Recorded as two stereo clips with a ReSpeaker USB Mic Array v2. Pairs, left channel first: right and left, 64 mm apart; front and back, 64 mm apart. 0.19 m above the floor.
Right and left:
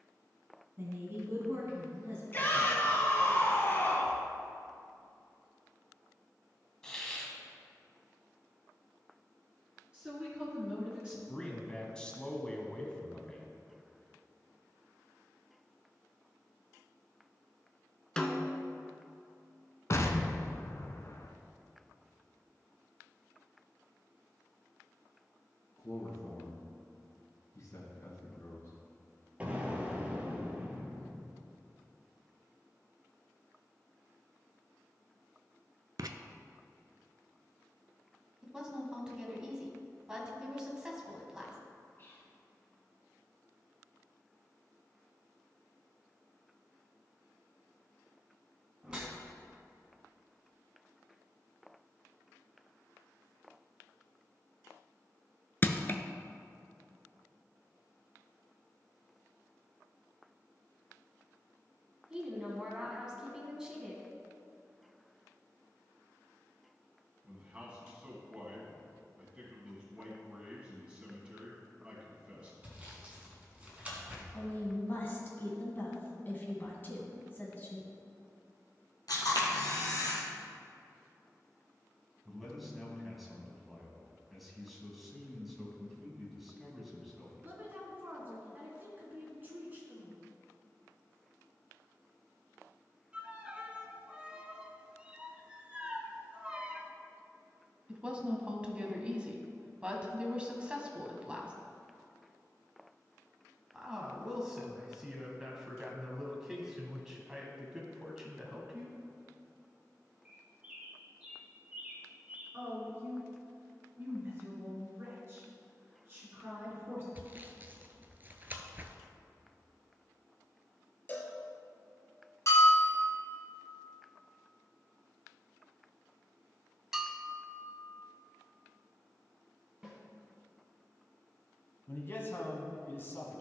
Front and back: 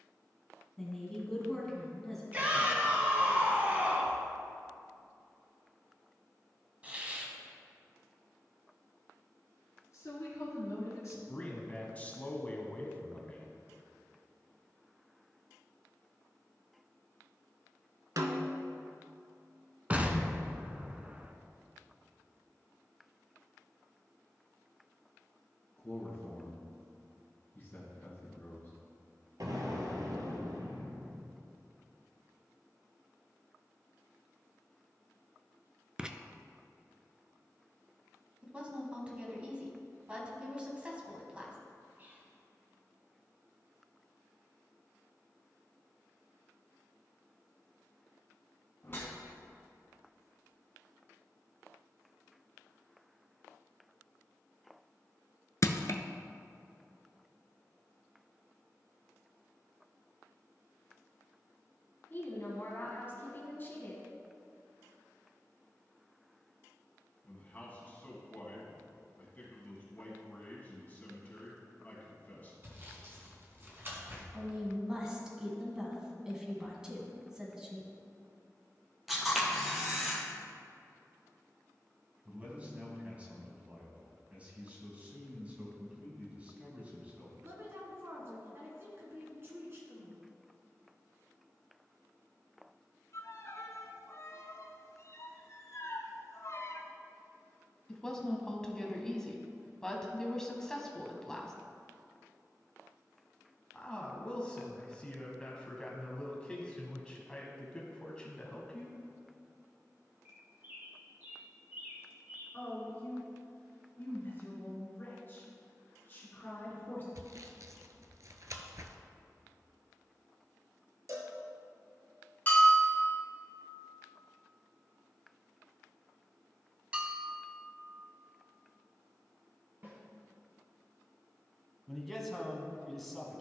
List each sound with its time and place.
0.8 s a woman speaking: 80° left, 1.4 m
2.3 s a shout: 130° right, 1.8 m
6.8 s a hiss: 155° right, 1.3 m
9.9 s a woman speaking: 20° left, 2 m
11.3 s a man speaking: 30° right, 1.2 m
18.2 s a snare drum: 165° right, 0.8 m
19.9 s an explosion: 120° right, 0.7 m
25.8 s a man speaking: 55° right, 2.5 m
29.4 s an explosion: 160° left, 1.4 m
36.0 s writing: 105° left, 0.5 m
38.4 s a woman speaking: 150° left, 1.4 m
42.0 s whispering: 130° right, 2 m
48.8 s a whoosh: 20° left, 2 m
55.6 s crushing: 35° right, 0.5 m
62.1 s a woman speaking: 20° left, 1.7 m
67.2 s a man speaking: 35° left, 1.9 m
72.6 s sawing: 150° left, 2 m
74.3 s a woman speaking: 110° right, 1.8 m
79.1 s a camera shutter: 95° right, 2.5 m
82.2 s a man speaking: straight behind, 1.7 m
87.4 s a woman speaking: 145° left, 2.5 m
93.1 s a violin: 20° left, 0.8 m
97.9 s a woman speaking: 60° left, 1.0 m
103.7 s a man speaking: 30° left, 1.0 m
110.2 s a bird: 145° left, 2.0 m
112.5 s a woman speaking: 45° left, 2 m
117.2 s sawing: 150° left, 0.7 m
121.1 s a cowbell: 150° right, 1.1 m
122.5 s a bell: 60° right, 1.7 m
126.9 s a bell: 155° left, 0.7 m
129.8 s a snare drum: 165° left, 1.8 m
131.9 s a man speaking: 85° right, 1.4 m